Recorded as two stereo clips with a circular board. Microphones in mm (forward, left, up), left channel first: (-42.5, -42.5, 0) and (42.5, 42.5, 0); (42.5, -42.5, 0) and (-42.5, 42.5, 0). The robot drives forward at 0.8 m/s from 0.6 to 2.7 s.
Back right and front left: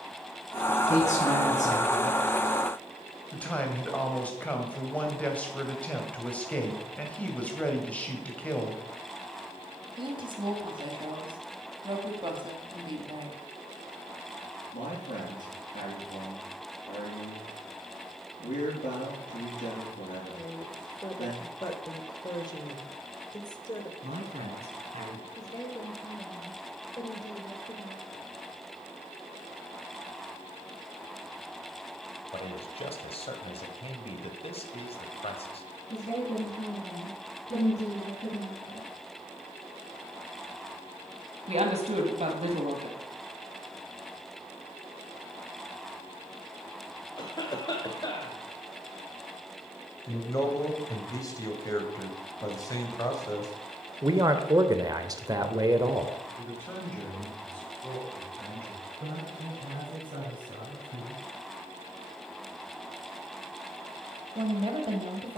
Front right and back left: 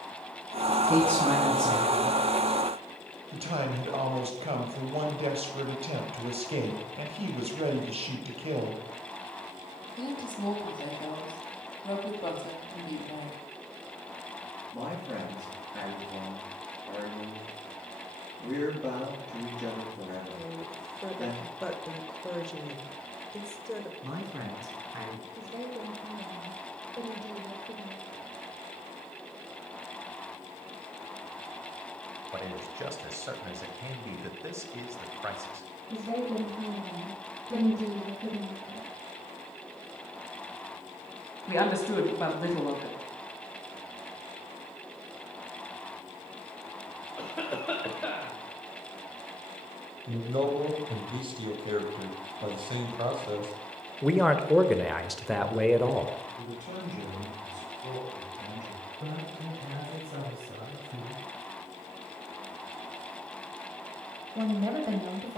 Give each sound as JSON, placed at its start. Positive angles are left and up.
{"t": 0.9, "sound": "a man speaking", "azimuth_deg": -125, "distance_m": 4.0}
{"t": 3.3, "sound": "a man speaking", "azimuth_deg": 145, "distance_m": 2.5}
{"t": 10.0, "sound": "a woman speaking", "azimuth_deg": 0, "distance_m": 2.5}
{"t": 14.7, "sound": "a man speaking", "azimuth_deg": -135, "distance_m": 7.0}
{"t": 20.3, "sound": "a woman speaking", "azimuth_deg": -125, "distance_m": 1.3}
{"t": 24.0, "sound": "a man speaking", "azimuth_deg": 75, "distance_m": 3.5}
{"t": 25.4, "sound": "a woman speaking", "azimuth_deg": 180, "distance_m": 1.4}
{"t": 32.3, "sound": "a man speaking", "azimuth_deg": -160, "distance_m": 1.6}
{"t": 35.9, "sound": "a woman speaking", "azimuth_deg": -160, "distance_m": 4.0}
{"t": 41.5, "sound": "a woman speaking", "azimuth_deg": 20, "distance_m": 2.5}
{"t": 47.2, "sound": "a cough", "azimuth_deg": -115, "distance_m": 1.5}
{"t": 50.1, "sound": "a man speaking", "azimuth_deg": 170, "distance_m": 2.0}
{"t": 54.0, "sound": "a man speaking", "azimuth_deg": 45, "distance_m": 1.0}
{"t": 56.4, "sound": "a man speaking", "azimuth_deg": -55, "distance_m": 5.5}
{"t": 59.0, "sound": "a man speaking", "azimuth_deg": 90, "distance_m": 4.5}
{"t": 64.3, "sound": "a woman speaking", "azimuth_deg": 80, "distance_m": 2.5}